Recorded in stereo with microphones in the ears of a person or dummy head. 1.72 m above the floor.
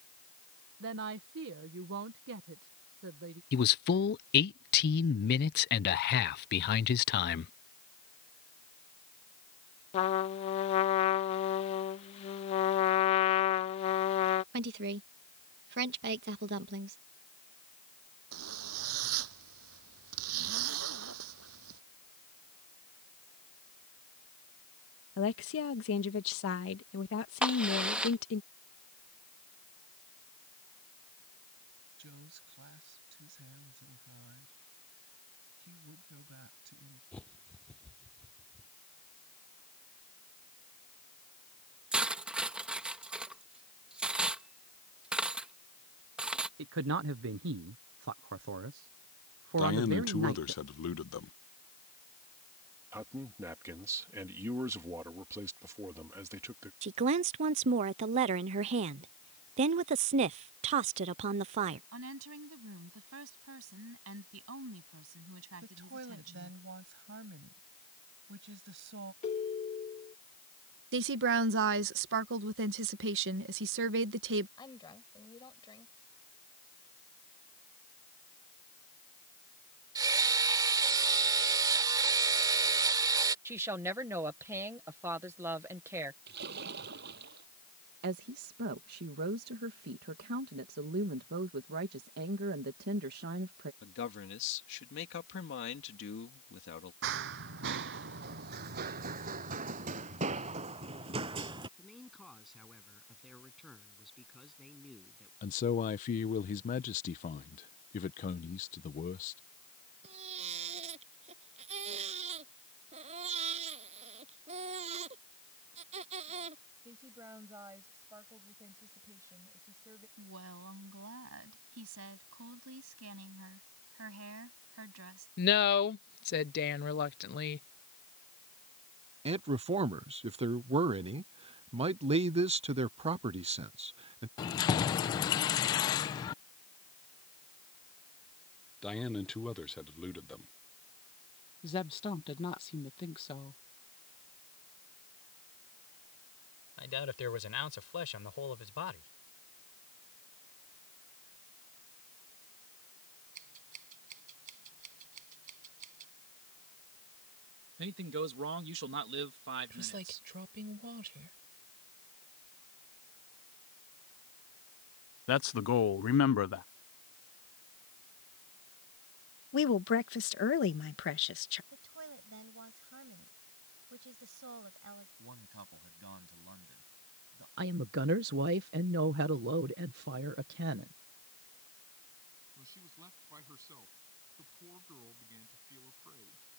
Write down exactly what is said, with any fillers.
Then I fear you won't get it, said Lady... He was full eighteen minutes and a half behind his time. Twenty-three. French baked apple dumplings. Alexey Alexandrovich sighed, and without saying more, winked in... Joe's clasped his hands and cried. He would go back to India. It could not have been he, thought Carthoris. For Diane and two others had eluded them. Cotton, napkins, and ewers of water were placed before them as they took the... She glanced once more at the letter in her hand, then with a sniff tossed it upon the fire. On entering the room, the first person and the only person who attracted his attention... The toilet then wants harmony, which is the soul... Stacy Brown's eyes sparkled with anticipation as he surveyed the table. I'm drunk, and you don't drink. She shall never know a pang of father's love and care. As he spoke, she rose to her feet, her countenance illumined both with righteous anger and the tender shine of praise. A governess should make up her mind to do without a... The main cause, however, of their return was because they knew that... And so I fear will his majesty find, if it conies to the worst. Stacy Brown's eyes sparkled with anticipation as he surveyed... Well, I'm glad, he said, coldly scanning her. Her hair, her dress... No, said Dan reluctantly. And reformers, if there were any, might lay this to their property sense. Diane and two others had eluded them. Zeb Stump did not seem to think so. I doubt if there was an ounce of flesh on the whole of his body. If anything goes wrong, you shall not live five minutes. It was like dropping water. That's the goal. Remember that. We will breakfast early, my precious child. The toilet then wants harmony, which is the soul of elegance. One couple had gone to London. The I am a gunner's wife and know how to load and fire a cannon. When she was left by herself, the poor girl began to feel afraid.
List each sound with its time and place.
0.8 s a woman speaking: 60° right (ahead or behind)
3.5 s a man speaking: 50° left (ahead or behind)
9.9 s a trumpet: 30° left (ahead or behind)
14.5 s a woman speaking: 65° right (ahead or behind)
18.3 s a zipper: 85° right
25.2 s a woman speaking: 65° left (ahead or behind)
27.4 s a crack: 10° right (ahead or behind)
32.0 s a woman speaking: 65° right (ahead or behind)
37.1 s a bird: 5° left (ahead or behind)
41.9 s cutlery clinking: 10° right (ahead or behind)
46.6 s a man speaking: 70° right (ahead or behind)
49.6 s a man speaking: 75° left (ahead or behind)
52.9 s a man speaking: 20° right (ahead or behind)
56.8 s a woman speaking: 40° right (ahead or behind)
61.9 s a woman speaking: 85° right
65.6 s a woman speaking: 65° right (ahead or behind)
69.2 s a ringtone: 30° left (ahead or behind)
70.9 s a woman speaking: 70° right (ahead or behind)
74.6 s a woman speaking: 20° left (ahead or behind)
80.0 s hammering: 25° right (ahead or behind)
83.5 s a woman speaking: 20° right (ahead or behind)
86.3 s a splash: 65° right (ahead or behind)
88.0 s a woman speaking: 55° right (ahead or behind)
93.8 s a man speaking: 60° left (ahead or behind)
97.0 s running footsteps: 70° right (ahead or behind); by 101.7 s 30° right (ahead or behind)
101.8 s a man speaking: 5° right (ahead or behind)
105.4 s a man speaking: 35° left (ahead or behind)
110.0 s a baby crying: 40° right (ahead or behind)
116.8 s a woman speaking: 25° right (ahead or behind)
120.2 s a woman speaking: 80° right
125.4 s a woman speaking: 50° left (ahead or behind)
129.2 s a man speaking: 35° right (ahead or behind)
134.4 s keys jangling: 20° left (ahead or behind)
138.8 s a man speaking: centre (ahead or behind)
141.6 s a woman speaking: 25° left (ahead or behind)
146.8 s a man speaking: 65° left (ahead or behind)
153.3 s scissors: 50° right (ahead or behind)
157.8 s a man speaking: 70° right (ahead or behind)
159.7 s a woman speaking: 55° right (ahead or behind)
165.3 s a man speaking: 70° left (ahead or behind)
169.5 s a woman speaking: 60° left (ahead or behind)
171.7 s a woman speaking: 75° right (ahead or behind)
175.2 s a man speaking: 80° right
177.6 s a woman speaking: 65° right (ahead or behind)
182.6 s a man speaking: 25° right (ahead or behind)